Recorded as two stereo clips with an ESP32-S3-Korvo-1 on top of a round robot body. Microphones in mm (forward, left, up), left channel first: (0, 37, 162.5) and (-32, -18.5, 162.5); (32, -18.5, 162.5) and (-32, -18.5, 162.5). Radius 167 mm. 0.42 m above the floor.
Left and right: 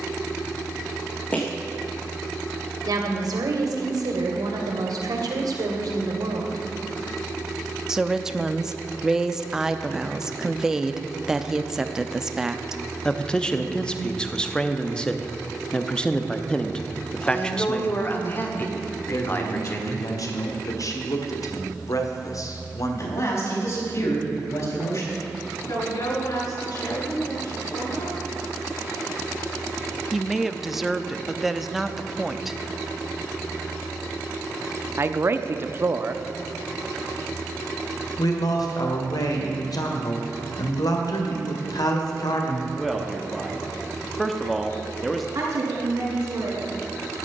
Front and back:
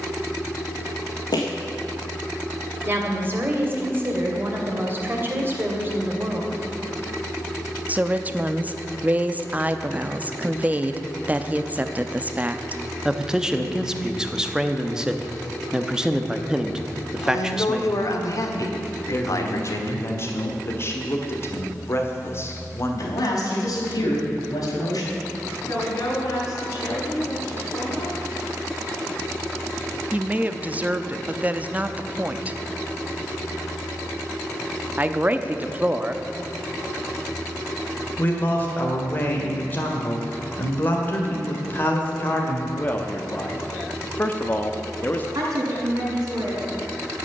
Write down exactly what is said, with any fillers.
Now, the Missouri is considered one of the most treacherous rivers in the world. Sir Richmond's raised eyebrows conveyed that he accepted this fact. A petition against peace was framed in the city and presented by Pennington, the factious man. You were unhappy, replied Virginia. Conventional, but she looked at him, breathless, wondering. At last, he disappeared in Western Ocean. Don't know what I was to show you that you don't know. He may have deserved it, but that is not the point. I greatly deplore. We lost our way in the jungle and blundered into the palace garden. Well, here's why. First of all, there was... I took immense liberty.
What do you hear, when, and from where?
1.3 s footsteps: 5° right, 1.9 m
2.9 s a woman speaking: 125° right, 2.5 m
7.9 s a woman speaking: 170° left, 0.8 m
13.1 s a man speaking: 115° left, 1.1 m
17.2 s a man speaking: 10° left, 1.8 m
19.1 s a man speaking: 45° left, 1.5 m
23.0 s a man speaking: 30° left, 4 m
25.7 s a woman speaking: 45° left, 6 m
30.1 s a woman speaking: 155° left, 0.8 m
35.0 s a man speaking: 135° right, 0.9 m
38.2 s a man speaking: 60° left, 1.9 m
42.8 s a man speaking: 30° right, 1.2 m
45.4 s a woman speaking: 155° right, 5 m